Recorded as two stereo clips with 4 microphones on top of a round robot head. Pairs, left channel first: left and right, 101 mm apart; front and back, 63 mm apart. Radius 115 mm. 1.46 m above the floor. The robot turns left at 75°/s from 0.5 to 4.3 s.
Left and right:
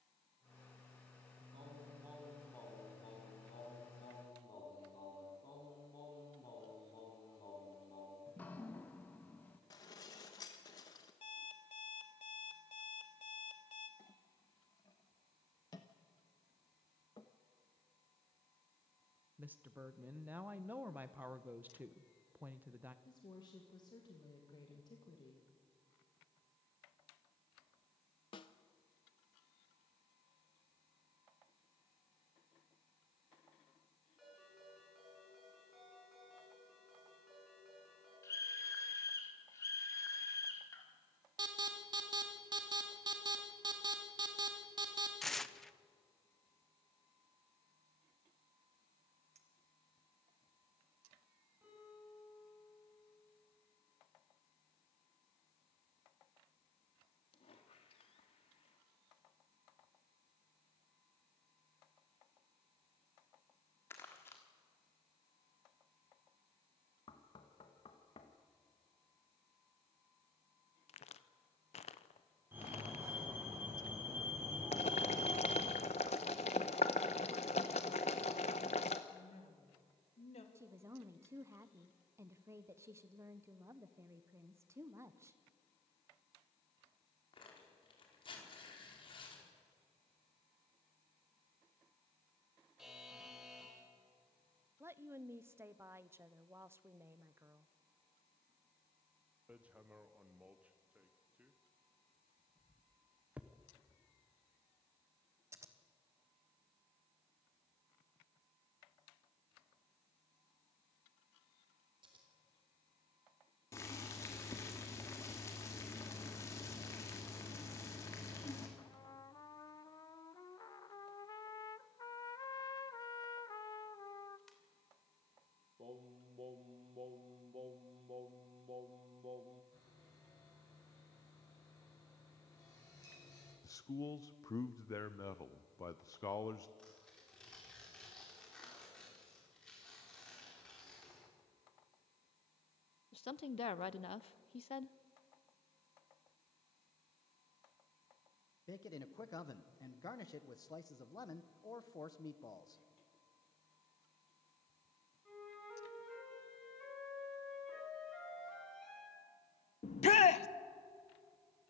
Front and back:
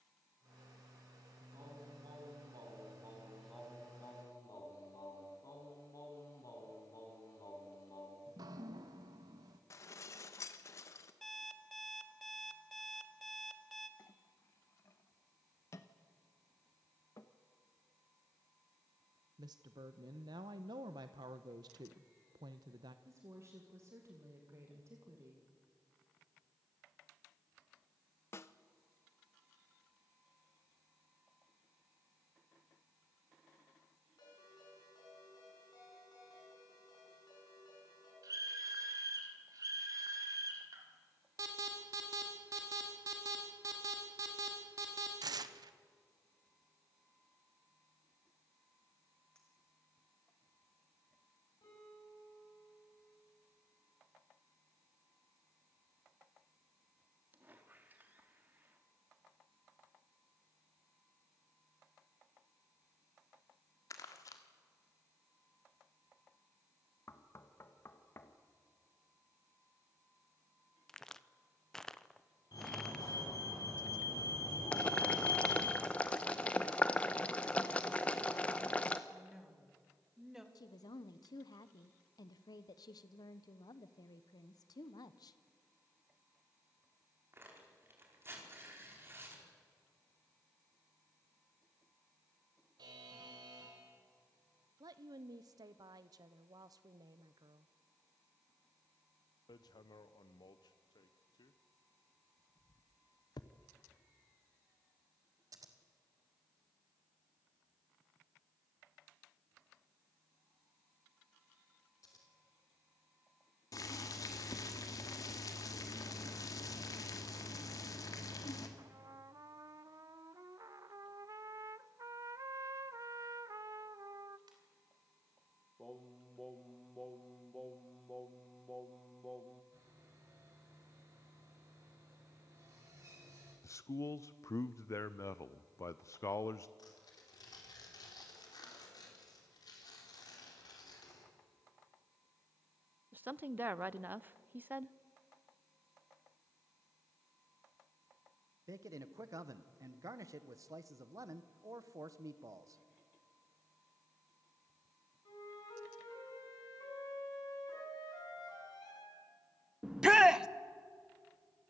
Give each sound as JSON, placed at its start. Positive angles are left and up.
{"t": 1.5, "sound": "singing", "azimuth_deg": -120, "distance_m": 4.0}
{"t": 8.3, "sound": "dripping", "azimuth_deg": 165, "distance_m": 1.2}
{"t": 9.7, "sound": "dishes clattering", "azimuth_deg": 30, "distance_m": 1.0}
{"t": 11.2, "sound": "an alarm clock", "azimuth_deg": 80, "distance_m": 0.7}
{"t": 14.0, "sound": "a clink", "azimuth_deg": 30, "distance_m": 0.9}
{"t": 19.4, "sound": "a woman speaking", "azimuth_deg": -160, "distance_m": 0.8}
{"t": 23.1, "sound": "a woman speaking", "azimuth_deg": 135, "distance_m": 2.5}
{"t": 28.3, "sound": "a snare drum", "azimuth_deg": 45, "distance_m": 0.7}
{"t": 34.2, "sound": "a ringtone", "azimuth_deg": -5, "distance_m": 7.5}
{"t": 38.2, "sound": "a scream", "azimuth_deg": 150, "distance_m": 4.5}
{"t": 41.4, "sound": "an alarm", "azimuth_deg": -135, "distance_m": 2.0}
{"t": 45.2, "sound": "tearing paper", "azimuth_deg": 175, "distance_m": 1.0}
{"t": 49.4, "sound": "a clink", "azimuth_deg": -85, "distance_m": 0.9}
{"t": 51.6, "sound": "a guitar", "azimuth_deg": -20, "distance_m": 8.5}
{"t": 57.3, "sound": "a squeak", "azimuth_deg": 115, "distance_m": 2.0}
{"t": 63.9, "sound": "crumpling", "azimuth_deg": 20, "distance_m": 1.4}
{"t": 67.1, "sound": "knocking", "azimuth_deg": 45, "distance_m": 1.4}
{"t": 70.9, "sound": "a crack", "azimuth_deg": 80, "distance_m": 0.9}
{"t": 72.5, "sound": "a fire alarm", "azimuth_deg": -20, "distance_m": 7.5}
{"t": 74.7, "sound": "boiling", "azimuth_deg": 60, "distance_m": 0.6}
{"t": 79.1, "sound": "a woman speaking", "azimuth_deg": 95, "distance_m": 3.0}
{"t": 80.5, "sound": "a woman speaking", "azimuth_deg": -25, "distance_m": 0.9}
{"t": 87.3, "sound": "tearing paper", "azimuth_deg": 125, "distance_m": 5.0}
{"t": 92.8, "sound": "a buzzer", "azimuth_deg": -175, "distance_m": 3.5}
{"t": 94.8, "sound": "a woman speaking", "azimuth_deg": -155, "distance_m": 0.7}
{"t": 99.5, "sound": "hammering", "azimuth_deg": -10, "distance_m": 0.8}
{"t": 105.5, "sound": "scissors", "azimuth_deg": -155, "distance_m": 1.7}
{"t": 112.0, "sound": "scissors", "azimuth_deg": -45, "distance_m": 3.0}
{"t": 113.7, "sound": "boiling", "azimuth_deg": 25, "distance_m": 2.0}
{"t": 118.8, "sound": "a trumpet", "azimuth_deg": 140, "distance_m": 0.6}
{"t": 124.5, "sound": "a ringtone", "azimuth_deg": 175, "distance_m": 3.0}
{"t": 125.8, "sound": "singing", "azimuth_deg": -90, "distance_m": 0.6}
{"t": 129.7, "sound": "sawing", "azimuth_deg": 145, "distance_m": 9.0}
{"t": 133.6, "sound": "a man speaking", "azimuth_deg": 35, "distance_m": 0.6}
{"t": 136.8, "sound": "tearing paper", "azimuth_deg": 5, "distance_m": 4.5}
{"t": 143.1, "sound": "a woman speaking", "azimuth_deg": 115, "distance_m": 0.6}
{"t": 148.7, "sound": "a man speaking", "azimuth_deg": 145, "distance_m": 1.0}
{"t": 155.2, "sound": "a flute", "azimuth_deg": 5, "distance_m": 4.5}
{"t": 159.8, "sound": "a shout", "azimuth_deg": 100, "distance_m": 0.8}